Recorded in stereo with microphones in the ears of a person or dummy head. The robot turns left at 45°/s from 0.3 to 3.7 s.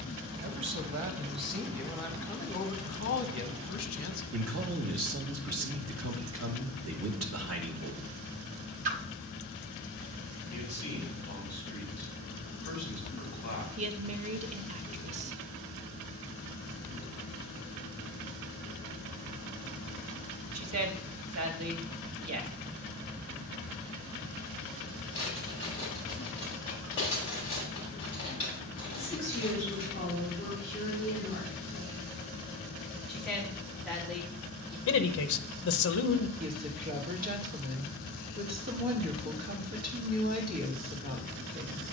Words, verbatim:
Ever so glad to have seen you, and I'm coming over to call you the first chance. When Carl and his sons perceived the company coming, they went to the hiding hole. He had seen it on the streets. Persons of her class. He had married an actress. She said, sadly, yes. Six years would follow work here in the North. She said, sadly. In any case, the saloon is a clever gentleman with some wonderful, comforting new ideas about things.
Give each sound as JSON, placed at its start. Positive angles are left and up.
{"t": 0.4, "sound": "a man speaking", "azimuth_deg": -105, "distance_m": 1.1}
{"t": 4.3, "sound": "a man speaking", "side_deg": -75, "distance_m": 1.4}
{"t": 8.8, "sound": "a whoosh", "side_deg": -40, "distance_m": 0.8}
{"t": 10.5, "sound": "a man speaking", "side_deg": 50, "distance_m": 3.5}
{"t": 13.8, "sound": "a woman speaking", "side_deg": -35, "distance_m": 0.7}
{"t": 20.5, "sound": "a woman speaking", "side_deg": -90, "distance_m": 1.2}
{"t": 25.1, "sound": "a drawer", "side_deg": 30, "distance_m": 2.5}
{"t": 28.9, "sound": "a woman speaking", "side_deg": 40, "distance_m": 4.0}
{"t": 33.1, "sound": "a woman speaking", "side_deg": 0, "distance_m": 2.5}
{"t": 34.9, "sound": "a man speaking", "side_deg": 70, "distance_m": 0.8}
{"t": 36.4, "sound": "a woman speaking", "side_deg": -50, "distance_m": 1.4}